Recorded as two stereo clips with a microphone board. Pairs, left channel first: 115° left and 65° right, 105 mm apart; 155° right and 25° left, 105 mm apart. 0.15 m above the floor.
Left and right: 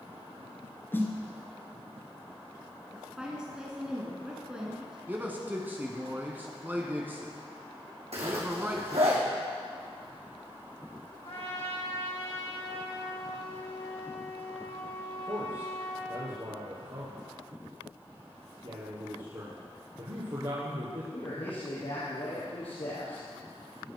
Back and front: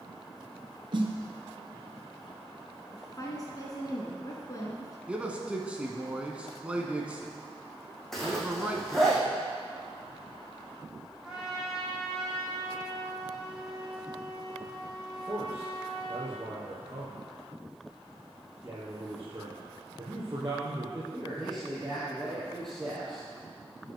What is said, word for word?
Finest place in England, Brooklyn. Give us Dixie, boys. Play Dixie. We have a right to it. Of course. That is why I come. Yeah, it really is true. Have you forgotten the fifty? You're basically back away at two steps.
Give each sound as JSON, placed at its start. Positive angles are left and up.
{"t": 0.9, "sound": "a snare drum", "azimuth_deg": 45, "distance_m": 2.0}
{"t": 2.9, "sound": "a woman speaking", "azimuth_deg": -145, "distance_m": 1.8}
{"t": 5.1, "sound": "a man speaking", "azimuth_deg": -35, "distance_m": 1.8}
{"t": 8.1, "sound": "a zipper", "azimuth_deg": -70, "distance_m": 3.5}
{"t": 11.2, "sound": "a trumpet", "azimuth_deg": 105, "distance_m": 5.0}
{"t": 15.2, "sound": "a man speaking", "azimuth_deg": -35, "distance_m": 3.0}
{"t": 21.1, "sound": "a man speaking", "azimuth_deg": 115, "distance_m": 4.5}